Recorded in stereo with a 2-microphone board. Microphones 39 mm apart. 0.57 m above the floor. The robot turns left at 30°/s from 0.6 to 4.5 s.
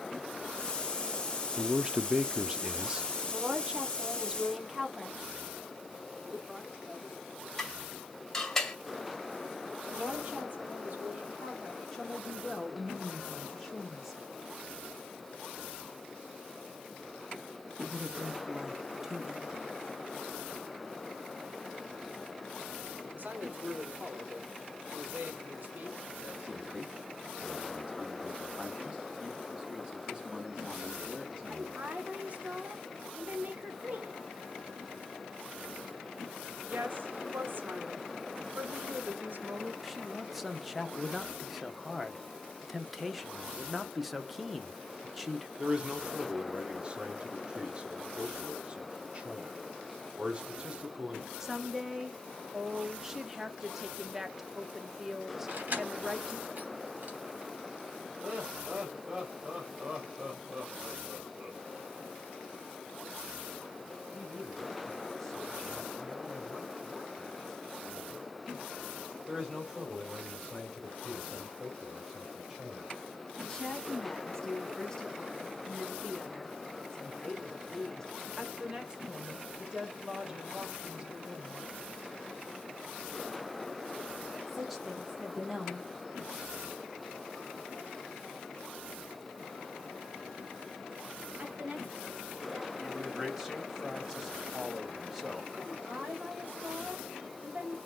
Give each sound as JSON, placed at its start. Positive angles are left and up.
{"t": 1.6, "sound": "a man speaking", "side_deg": -15, "distance_m": 0.6}
{"t": 3.3, "sound": "a woman speaking", "azimuth_deg": -130, "distance_m": 1.4}
{"t": 6.2, "sound": "a man speaking", "side_deg": -20, "distance_m": 4.0}
{"t": 7.6, "sound": "dishes clattering", "side_deg": 10, "distance_m": 1.8}
{"t": 9.9, "sound": "a woman speaking", "side_deg": -35, "distance_m": 3.0}
{"t": 11.9, "sound": "a woman speaking", "side_deg": 0, "distance_m": 1.5}
{"t": 17.8, "sound": "a man speaking", "side_deg": -15, "distance_m": 1.0}
{"t": 23.1, "sound": "a man speaking", "side_deg": -55, "distance_m": 2.5}
{"t": 26.4, "sound": "a man speaking", "side_deg": -20, "distance_m": 4.0}
{"t": 31.5, "sound": "a woman speaking", "side_deg": -50, "distance_m": 1.9}
{"t": 36.7, "sound": "a woman speaking", "side_deg": -60, "distance_m": 1.6}
{"t": 39.8, "sound": "a man speaking", "side_deg": 0, "distance_m": 1.0}
{"t": 45.6, "sound": "a man speaking", "side_deg": -30, "distance_m": 1.6}
{"t": 51.4, "sound": "a woman speaking", "side_deg": -10, "distance_m": 0.8}
{"t": 55.5, "sound": "keys jangling", "side_deg": -45, "distance_m": 3.0}
{"t": 58.2, "sound": "laughter", "side_deg": -20, "distance_m": 2.5}
{"t": 64.1, "sound": "a man speaking", "side_deg": 5, "distance_m": 4.5}
{"t": 69.3, "sound": "a man speaking", "side_deg": 5, "distance_m": 3.0}
{"t": 73.4, "sound": "a woman speaking", "side_deg": 10, "distance_m": 3.5}
{"t": 78.4, "sound": "a woman speaking", "side_deg": -20, "distance_m": 2.5}
{"t": 84.5, "sound": "a woman speaking", "side_deg": 0, "distance_m": 1.7}
{"t": 91.4, "sound": "a woman speaking", "side_deg": -45, "distance_m": 3.0}
{"t": 92.8, "sound": "a man speaking", "side_deg": -5, "distance_m": 2.5}
{"t": 95.5, "sound": "a woman speaking", "side_deg": -45, "distance_m": 2.0}